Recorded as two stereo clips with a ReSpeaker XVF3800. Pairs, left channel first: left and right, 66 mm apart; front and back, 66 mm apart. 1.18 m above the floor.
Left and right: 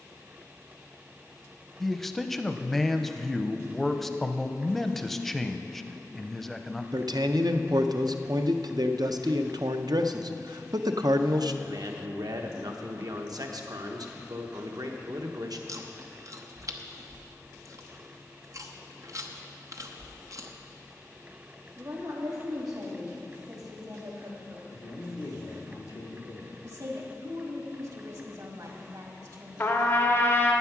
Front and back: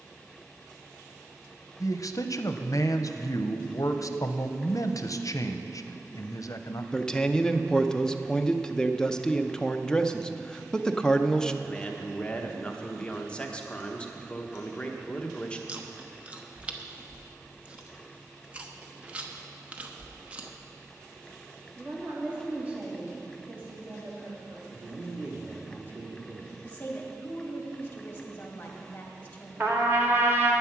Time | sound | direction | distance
1.8 | a man speaking | 5° left | 0.7 m
6.9 | a man speaking | 80° right | 0.6 m
11.6 | a man speaking | 75° right | 1.0 m
15.7 | chewing | 110° right | 0.8 m
21.8 | a woman speaking | 115° right | 3 m
24.7 | a man speaking | 125° left | 1.8 m
26.6 | a woman speaking | 65° right | 2 m
29.6 | a trumpet | 135° left | 1.2 m